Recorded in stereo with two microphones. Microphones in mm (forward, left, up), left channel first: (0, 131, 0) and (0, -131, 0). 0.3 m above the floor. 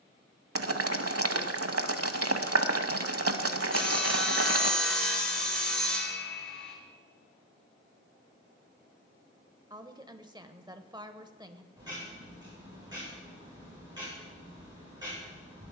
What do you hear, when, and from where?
0.6 s boiling: 60° right (ahead or behind), 0.8 m
3.7 s sawing: 5° left (ahead or behind), 3 m
9.7 s a woman speaking: 15° right (ahead or behind), 0.9 m
11.8 s ticking: 15° right (ahead or behind), 7.5 m